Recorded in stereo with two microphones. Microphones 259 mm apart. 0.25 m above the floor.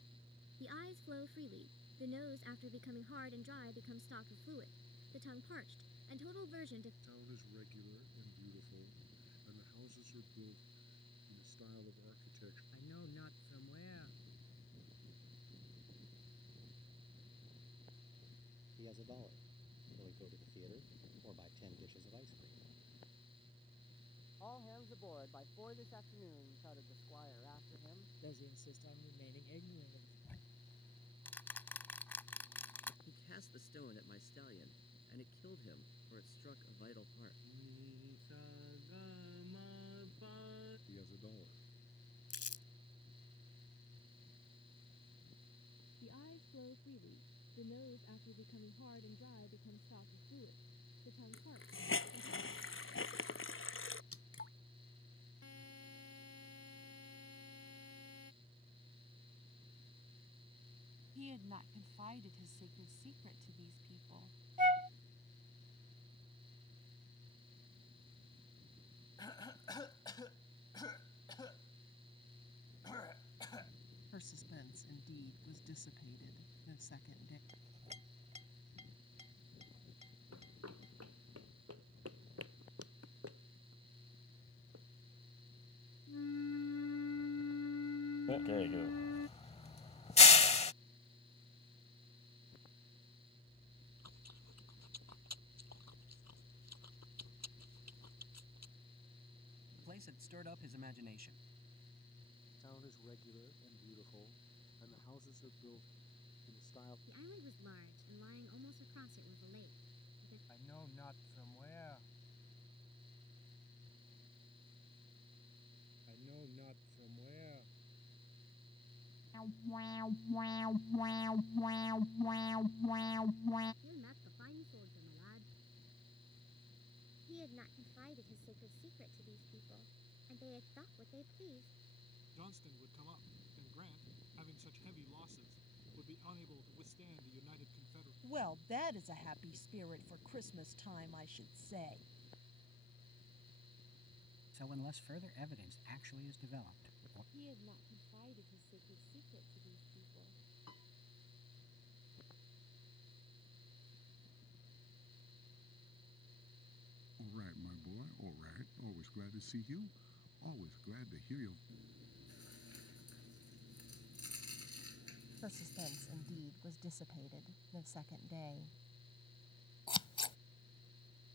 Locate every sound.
0.6 s a woman speaking: 50° right (ahead or behind)
7.0 s a man speaking: 70° right (ahead or behind)
12.7 s a man speaking: 70° left (ahead or behind)
18.8 s a man speaking: 15° right (ahead or behind)
24.4 s a man speaking: 10° left (ahead or behind)
28.2 s a woman speaking: 45° left (ahead or behind)
30.2 s ticking: 10° left (ahead or behind)
33.1 s a man speaking: 35° left (ahead or behind)
37.4 s singing: 60° right (ahead or behind)
40.9 s a man speaking: 25° left (ahead or behind)
42.3 s crumpling: 60° left (ahead or behind)
46.0 s a woman speaking: 65° left (ahead or behind)
51.3 s a hiss: 50° left (ahead or behind)
54.1 s dripping: 60° right (ahead or behind)
55.4 s a buzzer: 75° left (ahead or behind)
61.1 s a woman speaking: 25° right (ahead or behind)
64.6 s a flute: 25° right (ahead or behind)
69.2 s a cough: 15° left (ahead or behind)
74.1 s a woman speaking: 45° left (ahead or behind)
77.5 s a clink: 25° right (ahead or behind)
80.3 s running footsteps: 75° right (ahead or behind); by 84.8 s 60° right (ahead or behind)
86.1 s a flute: 70° left (ahead or behind)
88.3 s a rattle: 25° left (ahead or behind)
93.5 s chewing: 80° right
99.8 s a man speaking: 35° right (ahead or behind)
102.6 s a man speaking: 15° left (ahead or behind)
107.1 s a woman speaking: 75° right (ahead or behind)
110.5 s a man speaking: 10° left (ahead or behind)
116.1 s a man speaking: 30° right (ahead or behind)
119.3 s an alarm: 15° left (ahead or behind)
123.8 s a woman speaking: 65° right (ahead or behind)
127.3 s a woman speaking: 5° right (ahead or behind)
132.4 s a man speaking: 25° right (ahead or behind)
138.2 s a woman speaking: 30° right (ahead or behind)
144.5 s a man speaking: 40° right (ahead or behind)
147.3 s a woman speaking: 30° right (ahead or behind)
150.7 s a piano: 75° left (ahead or behind)
157.2 s a man speaking: 50° right (ahead or behind)
161.7 s chewing: 65° right (ahead or behind)
165.4 s a woman speaking: 10° right (ahead or behind)
169.9 s scissors: 20° left (ahead or behind)